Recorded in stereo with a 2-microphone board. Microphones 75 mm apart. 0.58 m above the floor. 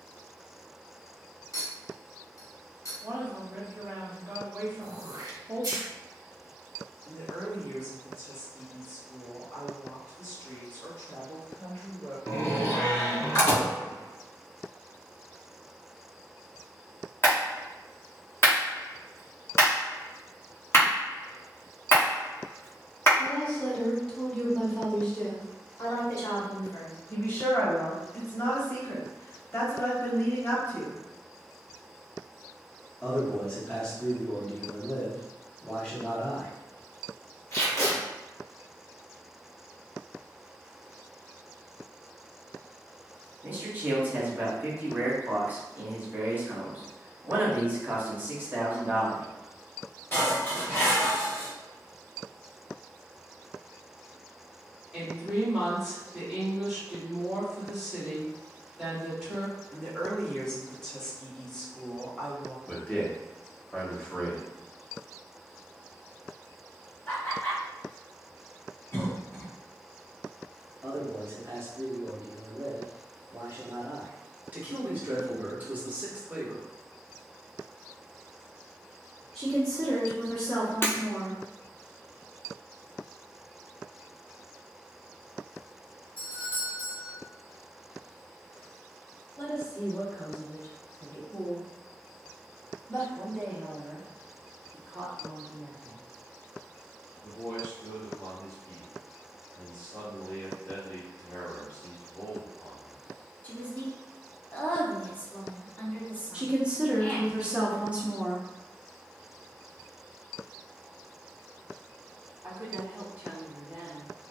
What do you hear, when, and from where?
1.5 s a clink: 50° left (ahead or behind), 1.5 m
3.0 s a woman speaking: 30° right (ahead or behind), 0.7 m
4.8 s throat clearing: 55° right (ahead or behind), 0.6 m
7.0 s a woman speaking: 35° left (ahead or behind), 1.6 m
12.3 s a door slam: 55° left (ahead or behind), 1.4 m
17.2 s a clap: 35° left (ahead or behind), 1.0 m
23.2 s a woman speaking: 15° left (ahead or behind), 0.7 m
25.8 s a woman speaking: 55° left (ahead or behind), 1.5 m
27.1 s a woman speaking: 30° left (ahead or behind), 0.9 m
33.0 s a man speaking: 10° left (ahead or behind), 0.8 m
37.5 s tape being pulled: 45° left (ahead or behind), 1.3 m
43.4 s a man speaking: 25° right (ahead or behind), 0.8 m
50.1 s dishes clattering: 35° left (ahead or behind), 1.1 m
54.9 s a woman speaking: centre (ahead or behind), 1.5 m
59.7 s a woman speaking: 5° left (ahead or behind), 0.9 m
62.7 s a man speaking: 20° left (ahead or behind), 0.8 m
67.1 s laughter: 25° left (ahead or behind), 1.0 m
68.9 s a cough: 35° left (ahead or behind), 0.8 m
70.8 s a man speaking: 35° right (ahead or behind), 0.8 m
74.5 s a man speaking: 25° right (ahead or behind), 1.0 m
79.3 s a woman speaking: 5° left (ahead or behind), 1.0 m
80.8 s breaking glass: 30° left (ahead or behind), 0.6 m
86.2 s a doorbell: 30° right (ahead or behind), 1.4 m
89.4 s a woman speaking: 50° left (ahead or behind), 1.7 m
91.3 s a woman speaking: 30° left (ahead or behind), 1.1 m
93.1 s a woman speaking: 10° right (ahead or behind), 0.7 m
97.2 s a man speaking: 40° left (ahead or behind), 1.4 m
103.4 s a woman speaking: 25° left (ahead or behind), 0.6 m
106.3 s a woman speaking: 15° right (ahead or behind), 0.6 m
112.4 s a woman speaking: 20° right (ahead or behind), 0.9 m